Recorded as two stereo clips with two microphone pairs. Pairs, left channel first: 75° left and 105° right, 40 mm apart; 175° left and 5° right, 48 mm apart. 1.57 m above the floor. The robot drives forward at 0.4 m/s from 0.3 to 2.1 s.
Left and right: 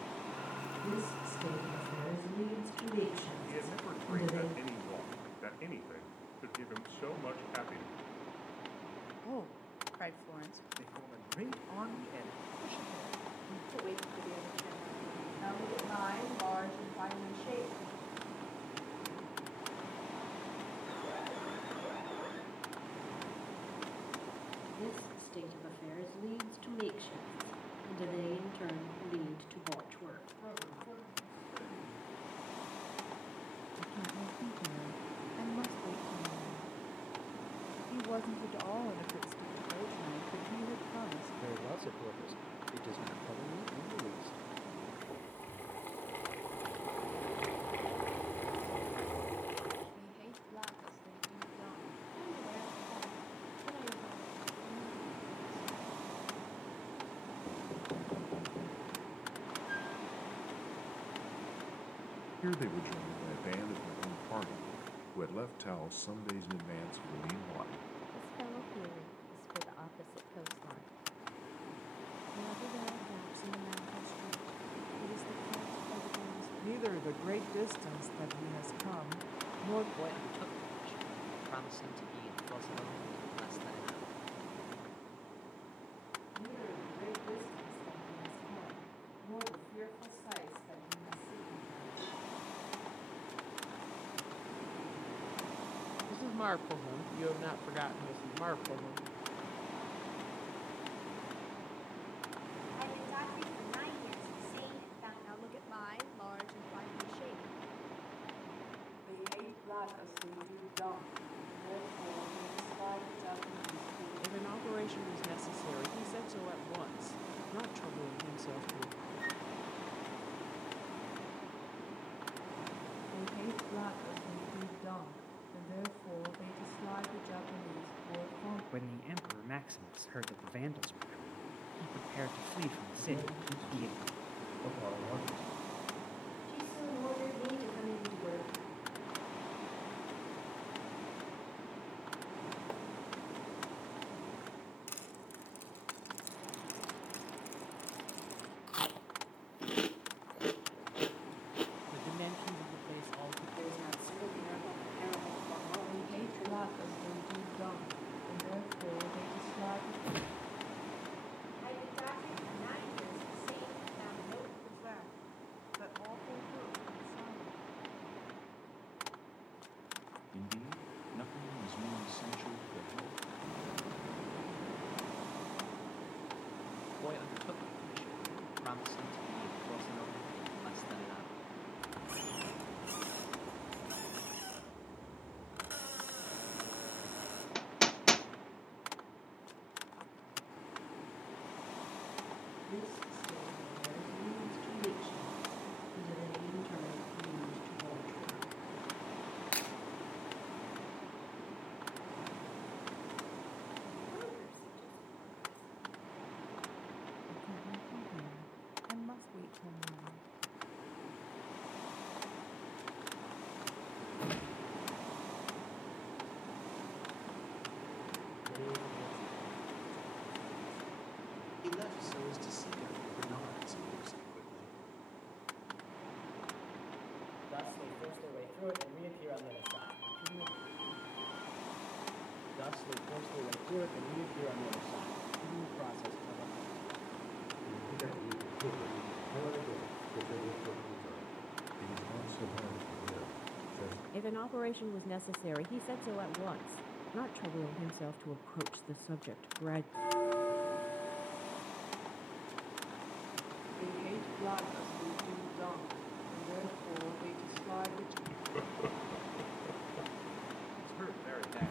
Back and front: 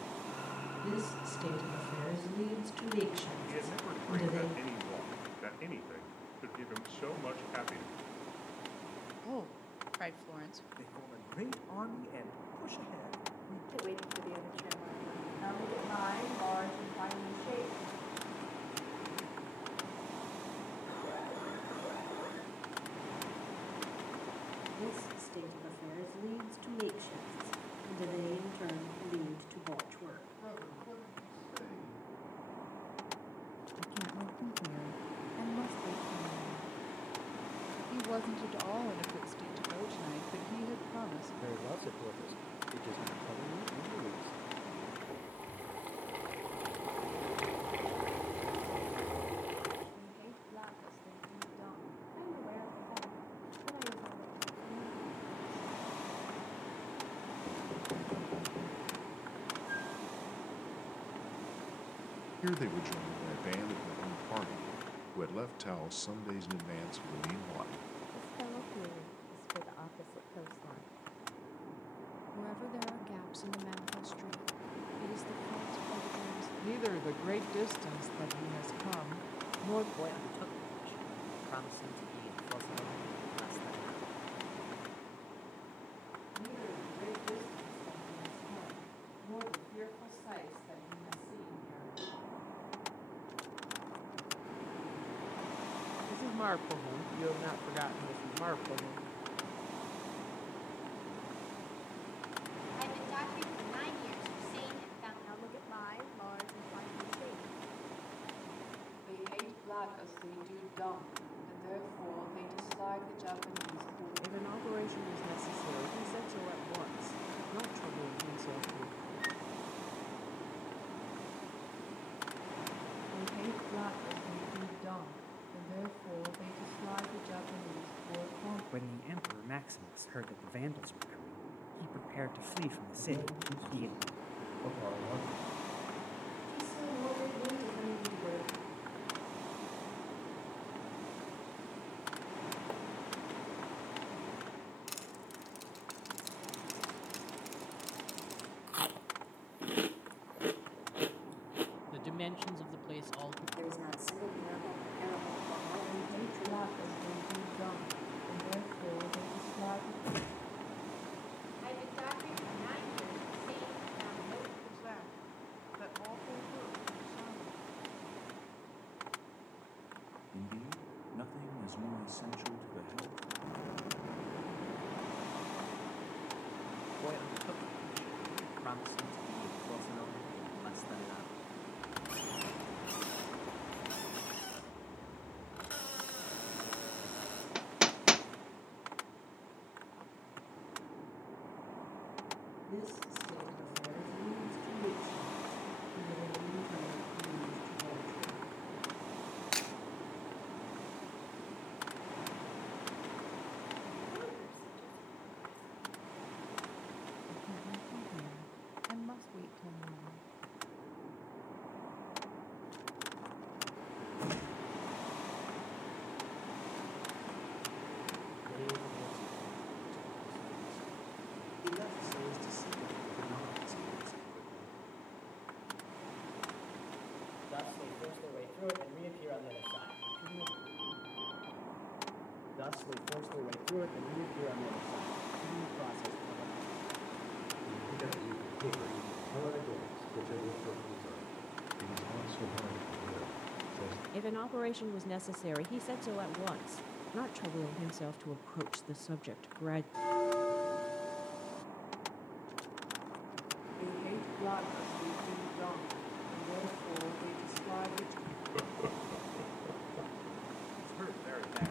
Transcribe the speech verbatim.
This state of affairs leads to the actions. He had never dreamed that anyone, that anything, could give him so much happiness. Oh, cried Florence. They call a great army and push ahead. But waiting for the other camera. Now look at mine, large and finely shaped. This state of affairs leads to makeshifts, and they in turn lead to botch work. I can't wait from here. I must wait for him. He wasn't at all in a good state to go tonight, but he had promised. Very well, said Porthos. It does not trouble me in the least. Here they were joined by a band of their own party, who had left Taos some days in advance for the meanwhile. This fellow here is for the opposite coastline. Wherever there are gaps in the mountain street, it is the front of the dams. Neither the great distance that he has come, nor Gwen took much, promising to be in Fresno in less than an hour. Neither the great distance that he has come, nor the fearful sights that he has seen. Missus Marpleham, you have not forgotten Missus Marpleham. I've been doctoring for nine years, sane and found. Now look at mine, large and finely shaped. They hate black as they do dumb, and therefore they despise the Japanese. If an operation is necessary, he said so at once, not troubling himself with. They hate black as they do dumb. Therefore, they dislike the Japanese for conflict. When the Emperor Maximus heard that the Vandals were coming, he prepared to flee from the city to Kiev. Of our Lord. He saw what they wanted coming into work. The dimensions of the place all there is not a single miracle. As they do dumb, and therefore they dislike it. I've been doctoring for nine years, sane and found no proof that that awful word is silent. Indeed, nothing is more essential for health. The boy undertook the mission, promising to be in Fresno in less than an hour. This state of affairs leads to makeshifts, and the in turn leads to botch work. I can't wait from here. I must wait till morning. He left so as to see that he could not see him so quickly. Thus they force their way through it and reappear on the other side. Thus they force their way through it and reappear on the other side. Continuing process of a He got you quickly. However, that they will put his arm. It is not so hard to live. If an operation was necessary, he said so at once, not troubling himself to approach the subject gradually. They hate blood as they do dumb, and therefore they dislike it. It's hurt very bad.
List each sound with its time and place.
0.8 s a woman speaking: 75° left, 7 m; by 4.5 s 80° left, 7 m
3.5 s a man speaking: 105° left, 1.8 m
9.2 s a woman speaking: 85° left, 1.1 m
10.8 s a man speaking: 155° right, 2 m
13.7 s a woman speaking: 50° right, 4 m
15.4 s a woman speaking: 140° left, 9 m
20.9 s an alarm: 145° left, 8.5 m
24.8 s a woman speaking: 25° left, 3.5 m
30.4 s a man speaking: 115° left, 8.5 m
33.8 s a woman speaking: 135° left, 1.9 m
37.9 s a woman speaking: 85° left, 0.9 m
41.4 s a man speaking: 55° right, 0.5 m
45.0 s boiling: 50° left, 4.5 m
50.0 s a woman speaking: 25° right, 2.5 m
52.2 s a woman speaking: 5° right, 4 m
57.5 s knocking: 50° left, 1.2 m
59.7 s a flute: 40° right, 2.5 m
62.4 s a man speaking: 90° left, 1.0 m
68.1 s a woman speaking: 155° left, 0.7 m
72.3 s a woman speaking: 95° right, 1.4 m
76.6 s a woman speaking: 115° right, 1.1 m
80.0 s a man speaking: 135° left, 0.8 m
86.3 s a woman speaking: 110° left, 10 m
92.0 s a cowbell: 65° left, 9 m
96.1 s a woman speaking: 50° right, 0.6 m
102.8 s a woman speaking: 105° right, 6.5 m
105.2 s a woman speaking: 160° left, 1.1 m
109.1 s a woman speaking: 115° right, 9.5 m
114.2 s a woman speaking: 10° right, 0.9 m
119.2 s a flute: 65° right, 1.0 m
123.1 s a woman speaking: 50° left, 2 m
128.7 s a man speaking: 45° right, 1.0 m
133.0 s a man speaking: 35° right, 4 m
136.5 s a woman speaking: 20° left, 6.5 m
142.7 s a splash: 130° left, 1.8 m
144.9 s crushing: 85° left, 4.5 m
148.7 s chewing: 25° left, 0.9 m
151.9 s a man speaking: 105° right, 1.0 m
153.6 s a woman speaking: 20° left, 3.5 m
155.9 s a woman speaking: straight behind, 2.5 m
160.0 s a whoosh: 145° right, 0.9 m
161.6 s a woman speaking: 60° left, 7.5 m
164.5 s a woman speaking: 115° right, 2.5 m
170.3 s a man speaking: 15° left, 1.9 m
173.4 s an explosion: 165° right, 1.3 m
177.0 s a man speaking: 135° left, 1.5 m
181.8 s a squeak: 130° right, 4.5 m
187.6 s hammering: 35° left, 0.7 m
192.7 s a woman speaking: 10° left, 9.5 m
199.5 s breaking glass: 105° left, 2 m
204.1 s a woman speaking: 120° left, 4.5 m
207.3 s a woman speaking: 70° right, 1.0 m
214.2 s a whoosh: 25° left, 1.1 m
218.4 s a man speaking: 85° left, 4.5 m
221.6 s a man speaking: 20° right, 3.5 m
227.5 s a man speaking: 135° right, 6.5 m
229.5 s a ringtone: 105° left, 4.5 m
232.6 s a man speaking: 15° left, 1.3 m
237.7 s a man speaking: 100° left, 4 m
241.8 s a man speaking: 55° left, 3.5 m
244.1 s a woman speaking: 95° left, 0.5 m
249.9 s a bell: 105° left, 0.6 m
253.8 s a woman speaking: 155° right, 3 m
258.3 s laughter: 20° left, 1.3 m
260.7 s a man speaking: 30° left, 1.8 m